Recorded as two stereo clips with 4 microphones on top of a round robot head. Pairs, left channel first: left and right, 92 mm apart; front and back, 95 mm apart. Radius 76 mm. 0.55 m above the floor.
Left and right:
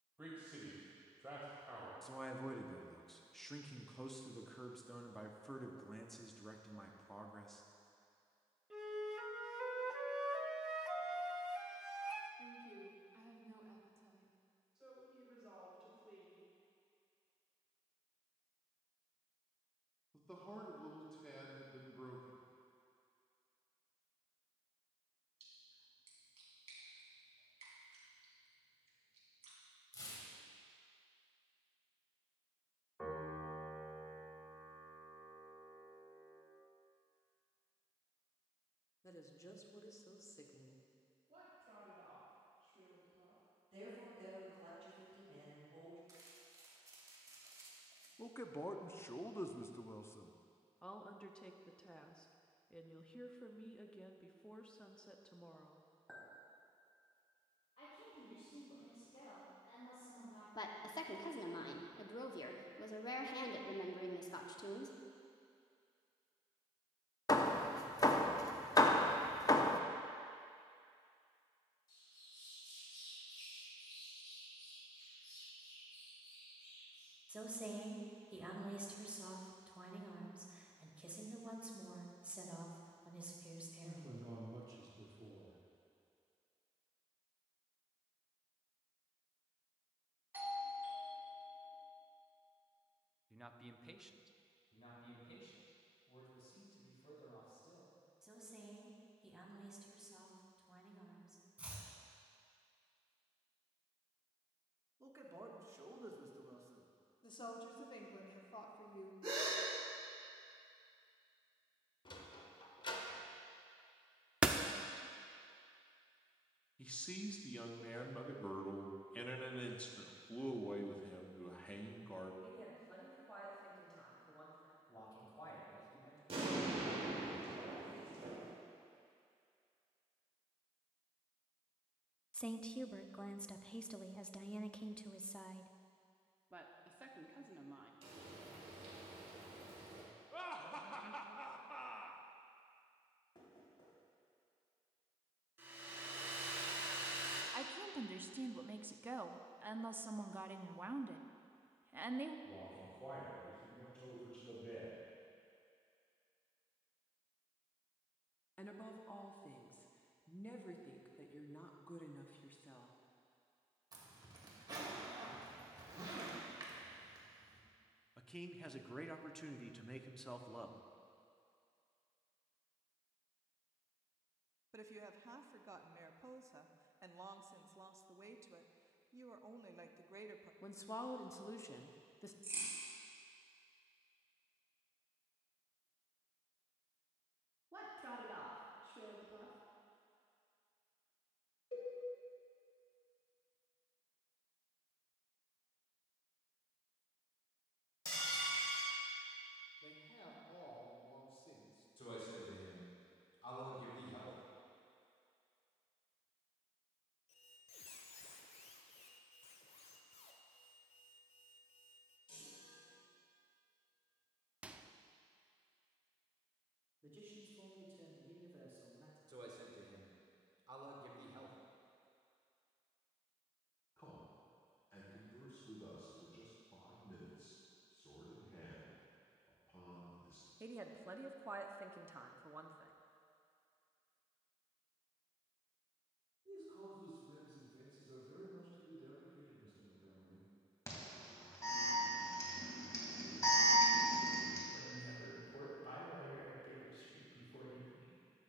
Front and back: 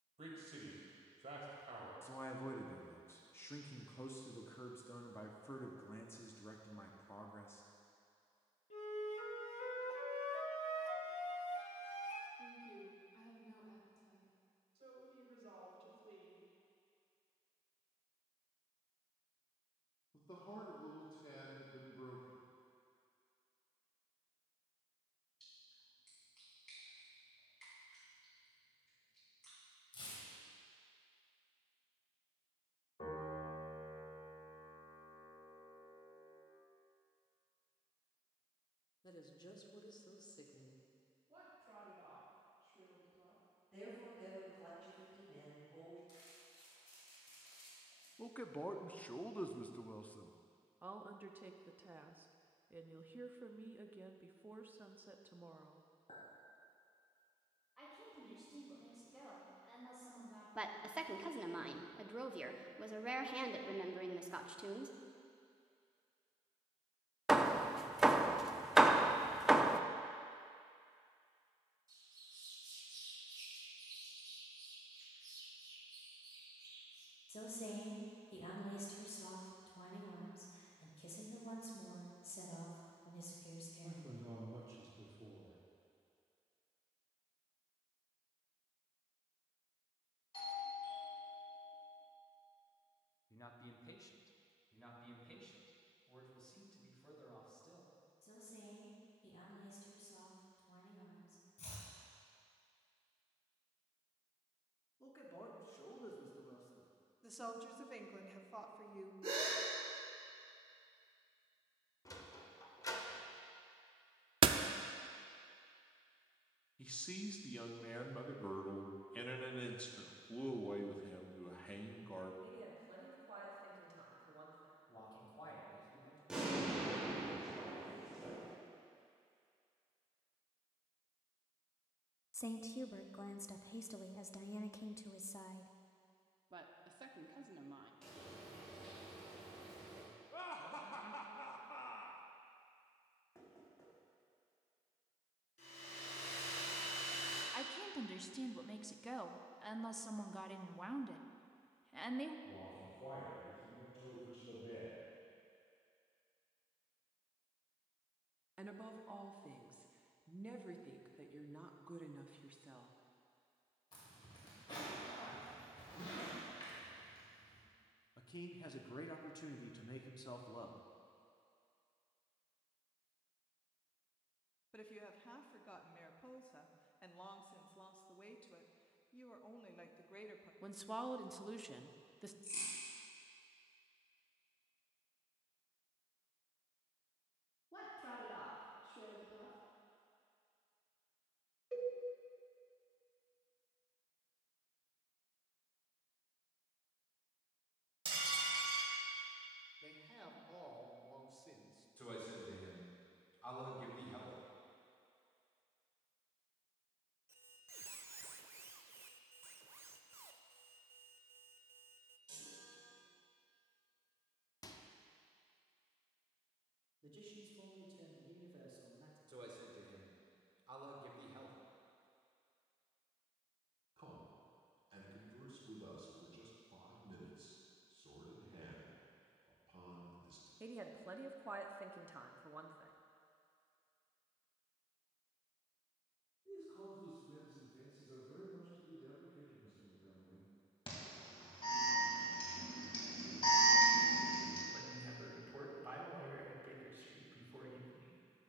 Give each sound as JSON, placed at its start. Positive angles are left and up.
{"t": 0.2, "sound": "a man speaking", "azimuth_deg": -165, "distance_m": 2.5}
{"t": 2.0, "sound": "a man speaking", "azimuth_deg": 10, "distance_m": 0.8}
{"t": 8.7, "sound": "a flute", "azimuth_deg": -5, "distance_m": 0.7}
{"t": 12.4, "sound": "a woman speaking", "azimuth_deg": -35, "distance_m": 1.8}
{"t": 14.8, "sound": "a woman speaking", "azimuth_deg": -175, "distance_m": 3.5}
{"t": 20.1, "sound": "a man speaking", "azimuth_deg": 10, "distance_m": 1.3}
{"t": 25.4, "sound": "a splash", "azimuth_deg": -85, "distance_m": 3.0}
{"t": 29.9, "sound": "tearing paper", "azimuth_deg": 40, "distance_m": 1.9}
{"t": 33.0, "sound": "a piano", "azimuth_deg": 5, "distance_m": 3.0}
{"t": 39.0, "sound": "a woman speaking", "azimuth_deg": 35, "distance_m": 1.3}
{"t": 41.3, "sound": "a woman speaking", "azimuth_deg": -120, "distance_m": 3.0}
{"t": 43.7, "sound": "a woman speaking", "azimuth_deg": -80, "distance_m": 4.5}
{"t": 46.1, "sound": "crumpling", "azimuth_deg": -40, "distance_m": 3.0}
{"t": 48.2, "sound": "a man speaking", "azimuth_deg": 60, "distance_m": 0.7}
{"t": 50.8, "sound": "a woman speaking", "azimuth_deg": 150, "distance_m": 0.6}
{"t": 56.1, "sound": "a clink", "azimuth_deg": 0, "distance_m": 3.0}
{"t": 57.8, "sound": "a woman speaking", "azimuth_deg": 90, "distance_m": 2.5}
{"t": 60.5, "sound": "a woman speaking", "azimuth_deg": 105, "distance_m": 0.9}
{"t": 67.3, "sound": "hammering", "azimuth_deg": 95, "distance_m": 0.6}
{"t": 71.9, "sound": "a bird", "azimuth_deg": 140, "distance_m": 3.0}
{"t": 77.3, "sound": "a woman speaking", "azimuth_deg": -15, "distance_m": 2.0}
{"t": 83.8, "sound": "a man speaking", "azimuth_deg": -125, "distance_m": 2.0}
{"t": 90.3, "sound": "a doorbell", "azimuth_deg": -25, "distance_m": 3.0}
{"t": 93.3, "sound": "a man speaking", "azimuth_deg": -5, "distance_m": 0.8}
{"t": 94.7, "sound": "a man speaking", "azimuth_deg": 85, "distance_m": 3.5}
{"t": 98.2, "sound": "a woman speaking", "azimuth_deg": -5, "distance_m": 3.0}
{"t": 101.6, "sound": "chopping", "azimuth_deg": -15, "distance_m": 2.0}
{"t": 105.0, "sound": "a man speaking", "azimuth_deg": -45, "distance_m": 1.5}
{"t": 107.2, "sound": "a woman speaking", "azimuth_deg": 90, "distance_m": 1.2}
{"t": 109.2, "sound": "a gasp", "azimuth_deg": -135, "distance_m": 3.0}
{"t": 112.0, "sound": "a sliding door", "azimuth_deg": 55, "distance_m": 1.0}
{"t": 114.4, "sound": "a door slam", "azimuth_deg": -170, "distance_m": 0.5}
{"t": 116.8, "sound": "a man speaking", "azimuth_deg": 45, "distance_m": 1.0}
{"t": 122.4, "sound": "a woman speaking", "azimuth_deg": 175, "distance_m": 3.0}
{"t": 124.9, "sound": "a man speaking", "azimuth_deg": 40, "distance_m": 3.5}
{"t": 126.3, "sound": "an explosion", "azimuth_deg": -95, "distance_m": 2.5}
{"t": 132.3, "sound": "a woman speaking", "azimuth_deg": 20, "distance_m": 0.7}
{"t": 136.5, "sound": "a woman speaking", "azimuth_deg": -160, "distance_m": 0.8}
{"t": 138.0, "sound": "frying", "azimuth_deg": -80, "distance_m": 3.5}
{"t": 140.3, "sound": "laughter", "azimuth_deg": 15, "distance_m": 1.1}
{"t": 143.3, "sound": "knocking", "azimuth_deg": 55, "distance_m": 3.5}
{"t": 145.6, "sound": "a hair dryer", "azimuth_deg": -25, "distance_m": 2.5}
{"t": 147.5, "sound": "a woman speaking", "azimuth_deg": -75, "distance_m": 0.6}
{"t": 152.4, "sound": "a man speaking", "azimuth_deg": 15, "distance_m": 2.5}
{"t": 158.6, "sound": "a woman speaking", "azimuth_deg": 125, "distance_m": 0.9}
{"t": 163.9, "sound": "a zipper", "azimuth_deg": -45, "distance_m": 2.5}
{"t": 168.2, "sound": "a man speaking", "azimuth_deg": 10, "distance_m": 0.9}
{"t": 174.7, "sound": "a woman speaking", "azimuth_deg": -65, "distance_m": 0.7}
{"t": 180.6, "sound": "a woman speaking", "azimuth_deg": 95, "distance_m": 0.7}
{"t": 182.4, "sound": "a crack", "azimuth_deg": -30, "distance_m": 4.5}
{"t": 187.7, "sound": "a woman speaking", "azimuth_deg": -40, "distance_m": 1.9}
{"t": 191.7, "sound": "a cowbell", "azimuth_deg": 100, "distance_m": 3.0}
{"t": 198.1, "sound": "dishes clattering", "azimuth_deg": 155, "distance_m": 2.0}
{"t": 199.8, "sound": "a man speaking", "azimuth_deg": 95, "distance_m": 1.7}
{"t": 202.0, "sound": "a man speaking", "azimuth_deg": 75, "distance_m": 3.5}
{"t": 207.3, "sound": "a squeak", "azimuth_deg": 115, "distance_m": 0.7}
{"t": 212.3, "sound": "a chime", "azimuth_deg": 140, "distance_m": 1.7}
{"t": 214.6, "sound": "a microwave", "azimuth_deg": -20, "distance_m": 0.7}
{"t": 217.0, "sound": "a man speaking", "azimuth_deg": -155, "distance_m": 2.0}
{"t": 219.3, "sound": "a man speaking", "azimuth_deg": -135, "distance_m": 1.4}
{"t": 224.0, "sound": "a man speaking", "azimuth_deg": 160, "distance_m": 3.0}
{"t": 230.6, "sound": "a woman speaking", "azimuth_deg": -130, "distance_m": 0.7}
{"t": 236.4, "sound": "a man speaking", "azimuth_deg": -60, "distance_m": 3.5}
{"t": 240.9, "sound": "an alarm", "azimuth_deg": 35, "distance_m": 2.5}
{"t": 244.7, "sound": "a man speaking", "azimuth_deg": 115, "distance_m": 3.5}